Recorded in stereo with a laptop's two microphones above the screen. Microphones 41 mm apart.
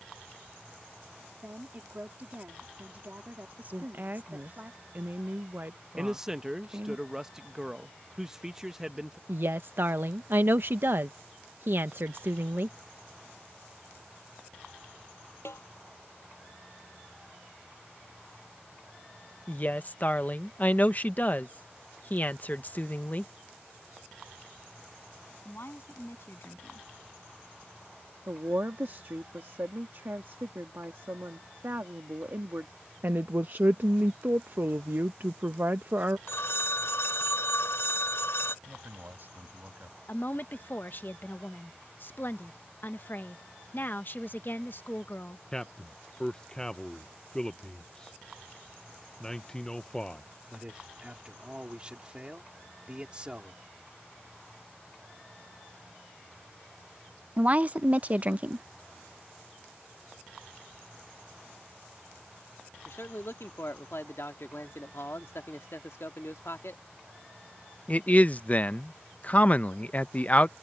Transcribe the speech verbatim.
Then it groped again and gathered up the spoons. When Agnes and a new white frock In the center stood a rustic girl, whose features had been... Yes, darling, I know she does, he answered soothingly. Yes, darling, I know she does, he answered soothingly. Why isn't Nick here drinking? The war of the street was suddenly transfigured by some unfathomable inward... And it was certainly thoughtful of you to provide for our... Nothing less than to look up. A moment before she had been a woman, splendid, unafraid. Now she was again the schoolgirl. Captain, First Cavalry, Philippines, nineteen oh five. But if, after all, we should fail, be it so. And why isn't Mitya drinking? You're certainly looking for it, replied the doctor, glancing at Paul and stuffing his stethoscope into his pocket. It is, then, commonly at the out...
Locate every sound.
1.4 s a woman speaking: 45° right (ahead or behind)
3.7 s a woman speaking: 45° right (ahead or behind)
6.0 s a man speaking: 10° right (ahead or behind)
9.3 s a woman speaking: 55° right (ahead or behind)
15.4 s a snare drum: 80° left
19.5 s a woman speaking: 40° left (ahead or behind)
25.4 s a woman speaking: 65° left (ahead or behind)
28.3 s a woman speaking: 60° right (ahead or behind)
33.0 s a woman speaking: 45° right (ahead or behind)
36.3 s a phone ringing: 75° left (ahead or behind)
38.6 s a man speaking: 50° right (ahead or behind)
40.1 s a woman speaking: 50° left (ahead or behind)
45.5 s a man speaking: 20° left (ahead or behind)
50.5 s a man speaking: 25° right (ahead or behind)
57.4 s a woman speaking: 35° right (ahead or behind)
62.9 s a man speaking: 75° left (ahead or behind)
67.9 s a man speaking: 35° left (ahead or behind)